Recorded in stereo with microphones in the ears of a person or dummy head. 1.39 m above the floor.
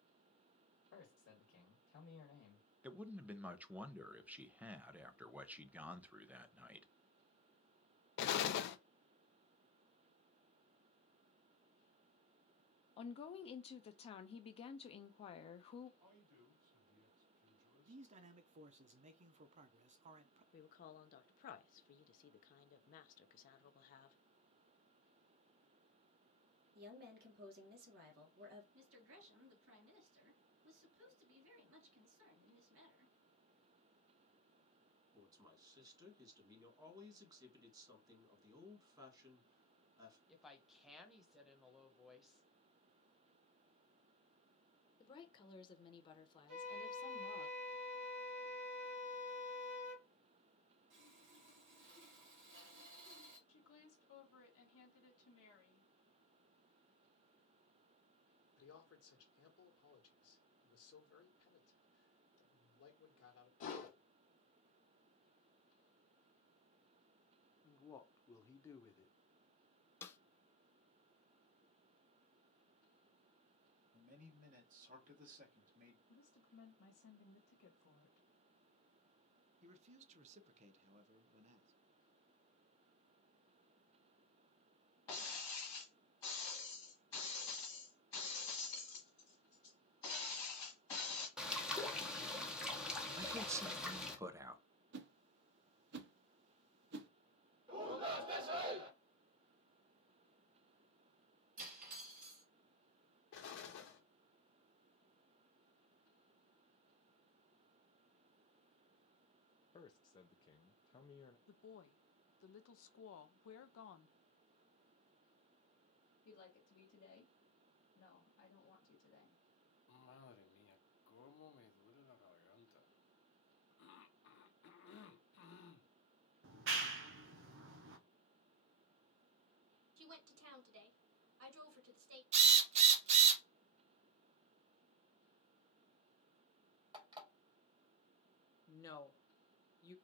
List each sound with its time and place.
0.9 s a man speaking: 60° left (ahead or behind), 1.7 m
2.8 s a man speaking: 10° right (ahead or behind), 0.6 m
8.2 s an explosion: 65° left (ahead or behind), 0.7 m
13.0 s a woman speaking: 30° left (ahead or behind), 0.6 m
16.0 s a man speaking: 45° right (ahead or behind), 3 m
17.9 s a man speaking: 40° right (ahead or behind), 0.5 m
20.5 s a woman speaking: 50° left (ahead or behind), 0.7 m
26.8 s a woman speaking: 60° right (ahead or behind), 1.5 m
28.7 s a woman speaking: 75° right (ahead or behind), 3 m
35.1 s a man speaking: 25° right (ahead or behind), 1.9 m
40.3 s a woman speaking: centre (ahead or behind), 0.9 m
45.0 s a woman speaking: 30° left (ahead or behind), 1.1 m
46.5 s a flute: 60° right (ahead or behind), 3 m
50.9 s sawing: 70° right (ahead or behind), 1.6 m
53.5 s a woman speaking: 75° left (ahead or behind), 1.8 m
58.6 s a man speaking: 80° left, 1.7 m
63.6 s a whoosh: 50° left (ahead or behind), 1.4 m
67.6 s a man speaking: 20° left (ahead or behind), 0.7 m
70.0 s a snare drum: 15° left (ahead or behind), 0.6 m
73.9 s a man speaking: 50° right (ahead or behind), 2 m
76.1 s a woman speaking: 75° left (ahead or behind), 1.5 m
79.6 s a man speaking: 40° right (ahead or behind), 0.6 m
85.1 s breaking glass: 20° left (ahead or behind), 1.7 m
91.4 s a bird: centre (ahead or behind), 0.9 m
93.2 s a man speaking: 15° right (ahead or behind), 0.7 m
94.9 s a whoosh: 60° right (ahead or behind), 0.6 m
97.7 s a shout: 30° right (ahead or behind), 1.7 m
101.6 s cutlery clinking: 50° right (ahead or behind), 2 m
103.3 s an explosion: 75° left (ahead or behind), 1.7 m
109.7 s a man speaking: 25° left (ahead or behind), 0.5 m
111.5 s a woman speaking: 80° left, 0.8 m
116.2 s a woman speaking: 65° left (ahead or behind), 1.4 m
119.9 s a cough: 70° left (ahead or behind), 1.1 m
126.4 s a clap: 65° right (ahead or behind), 0.7 m
130.0 s a woman speaking: 80° right, 1.5 m
132.3 s a drill: 35° right (ahead or behind), 0.8 m
136.9 s an alarm clock: 30° right (ahead or behind), 1.3 m
138.7 s a woman speaking: 20° left (ahead or behind), 0.8 m